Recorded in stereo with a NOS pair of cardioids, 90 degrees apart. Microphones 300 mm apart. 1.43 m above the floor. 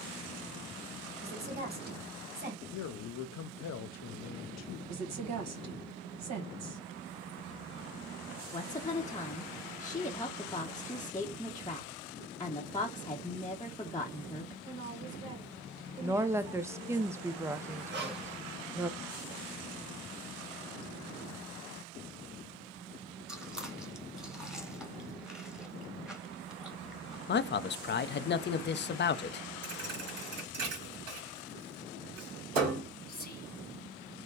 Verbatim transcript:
Is it sagacity? Sense. Here we were compelled to remain two. Is it sagacity? Sense. Once upon a time, she had helped the fox to escape from a trap, and the fox had never forgotten her. And all was well. Nor let their skins be brought into it. Nor My father's pride had nothing of this about it. See,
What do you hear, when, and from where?
1.2 s a woman speaking: 30° right, 2.5 m
2.7 s a man speaking: 60° left, 0.7 m
4.9 s a woman speaking: 60° right, 1.6 m
8.5 s a woman speaking: 10° left, 0.9 m
14.7 s a woman speaking: 40° right, 2.5 m
16.0 s a woman speaking: 10° right, 0.6 m
17.9 s breathing: 35° right, 1.8 m
23.3 s chewing: straight ahead, 1.4 m
27.3 s a man speaking: 35° left, 0.6 m
29.6 s a thud: 60° right, 2.5 m
33.1 s whispering: 25° left, 0.8 m